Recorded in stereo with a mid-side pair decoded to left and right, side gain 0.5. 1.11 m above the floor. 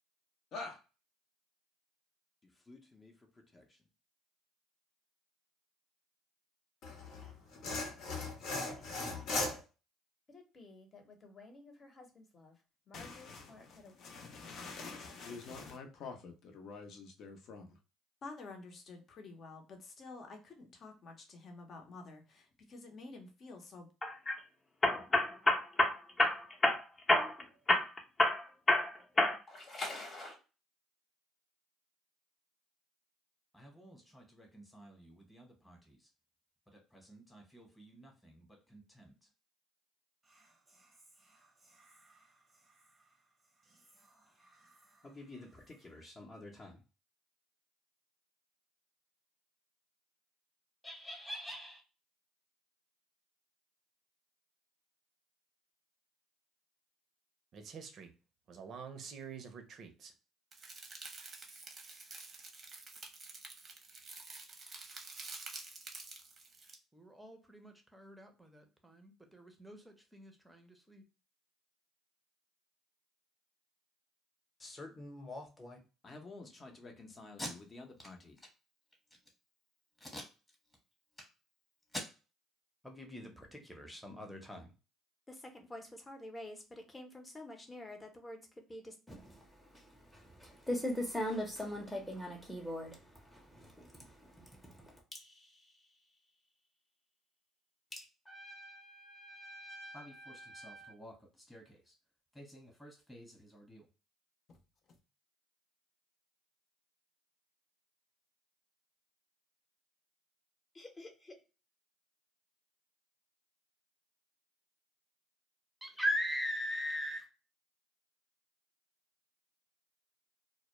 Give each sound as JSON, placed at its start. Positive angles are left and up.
{"t": 0.5, "sound": "a shout", "azimuth_deg": 60, "distance_m": 0.6}
{"t": 2.4, "sound": "a man speaking", "azimuth_deg": 25, "distance_m": 0.6}
{"t": 6.8, "sound": "sawing", "azimuth_deg": 65, "distance_m": 0.8}
{"t": 10.3, "sound": "a woman speaking", "azimuth_deg": 40, "distance_m": 0.9}
{"t": 12.9, "sound": "tearing paper", "azimuth_deg": 60, "distance_m": 0.6}
{"t": 15.2, "sound": "a man speaking", "azimuth_deg": 60, "distance_m": 0.6}
{"t": 18.2, "sound": "a woman speaking", "azimuth_deg": 50, "distance_m": 0.7}
{"t": 24.0, "sound": "hammering", "azimuth_deg": 25, "distance_m": 0.7}
{"t": 29.5, "sound": "a splash", "azimuth_deg": 40, "distance_m": 0.9}
{"t": 33.5, "sound": "a man speaking", "azimuth_deg": 10, "distance_m": 1.0}
{"t": 40.2, "sound": "whispering", "azimuth_deg": -20, "distance_m": 0.7}
{"t": 45.0, "sound": "a man speaking", "azimuth_deg": 35, "distance_m": 0.7}
{"t": 50.8, "sound": "laughter", "azimuth_deg": 10, "distance_m": 1.0}
{"t": 57.5, "sound": "a man speaking", "azimuth_deg": -55, "distance_m": 0.6}
{"t": 60.5, "sound": "a crack", "azimuth_deg": -35, "distance_m": 0.6}
{"t": 66.9, "sound": "a man speaking", "azimuth_deg": -5, "distance_m": 0.7}
{"t": 74.6, "sound": "a man speaking", "azimuth_deg": 25, "distance_m": 0.9}
{"t": 76.0, "sound": "a man speaking", "azimuth_deg": 35, "distance_m": 0.7}
{"t": 77.4, "sound": "tape being pulled", "azimuth_deg": 15, "distance_m": 1.1}
{"t": 82.8, "sound": "a man speaking", "azimuth_deg": 5, "distance_m": 0.8}
{"t": 85.3, "sound": "a woman speaking", "azimuth_deg": 20, "distance_m": 0.7}
{"t": 89.1, "sound": "typing on a keyboard", "azimuth_deg": 5, "distance_m": 0.7}
{"t": 95.1, "sound": "dripping", "azimuth_deg": 20, "distance_m": 0.8}
{"t": 98.2, "sound": "a trumpet", "azimuth_deg": 20, "distance_m": 0.9}
{"t": 99.9, "sound": "a man speaking", "azimuth_deg": 10, "distance_m": 1.1}
{"t": 104.5, "sound": "a squeak", "azimuth_deg": 50, "distance_m": 0.5}
{"t": 110.8, "sound": "laughter", "azimuth_deg": 25, "distance_m": 0.8}
{"t": 115.8, "sound": "a scream", "azimuth_deg": 0, "distance_m": 0.7}